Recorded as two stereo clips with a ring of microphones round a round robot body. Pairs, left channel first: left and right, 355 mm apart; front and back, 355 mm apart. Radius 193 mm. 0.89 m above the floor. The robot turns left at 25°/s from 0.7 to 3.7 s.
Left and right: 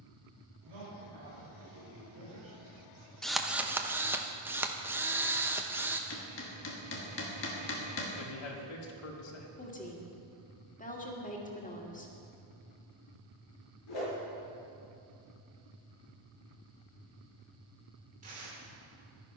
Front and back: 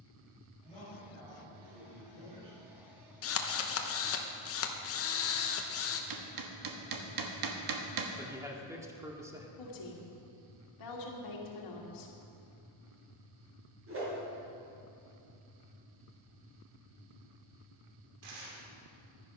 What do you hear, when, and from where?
0.7 s a man speaking: 75° right, 4.5 m; by 2.6 s 120° right, 4.5 m
3.2 s a drill: 5° left, 0.9 m; by 6.0 s 10° right, 0.9 m
6.1 s hammering: 150° left, 1.2 m
8.2 s a man speaking: 100° left, 1.8 m
9.6 s a woman speaking: 20° left, 2.0 m
13.9 s a whoosh: 125° left, 4.5 m
18.2 s tearing paper: 160° right, 2.5 m